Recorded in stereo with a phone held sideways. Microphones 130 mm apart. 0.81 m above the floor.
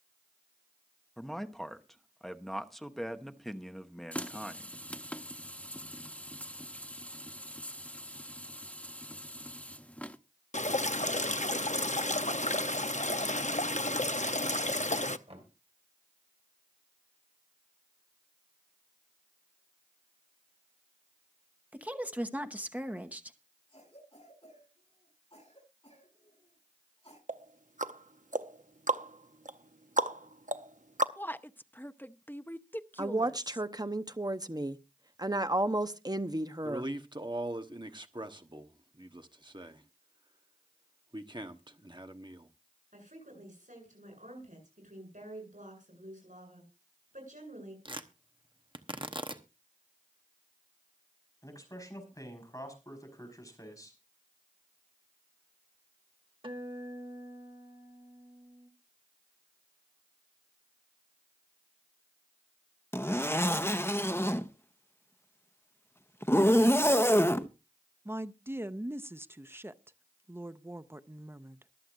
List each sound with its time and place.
1.2 s a man speaking: centre (ahead or behind), 1.0 m
4.1 s a running tap: 10° left (ahead or behind), 0.7 m
10.5 s dripping: 65° left (ahead or behind), 0.6 m
15.3 s knocking: 50° right (ahead or behind), 3.5 m
21.7 s a woman speaking: 10° right (ahead or behind), 1.0 m
23.7 s a cough: 40° left (ahead or behind), 9.5 m
27.3 s ticking: 75° right (ahead or behind), 0.7 m
31.2 s a woman speaking: 15° left (ahead or behind), 0.7 m
33.0 s a woman speaking: 30° right (ahead or behind), 0.8 m
36.6 s a man speaking: 35° right (ahead or behind), 1.1 m
42.9 s a woman speaking: 85° right, 8.5 m
47.9 s tearing paper: 40° right (ahead or behind), 0.9 m
51.4 s a man speaking: 25° left (ahead or behind), 4.5 m
56.4 s a guitar: 40° right (ahead or behind), 1.5 m
62.9 s a zipper: 20° left (ahead or behind), 0.7 m
68.0 s a woman speaking: 15° right (ahead or behind), 0.5 m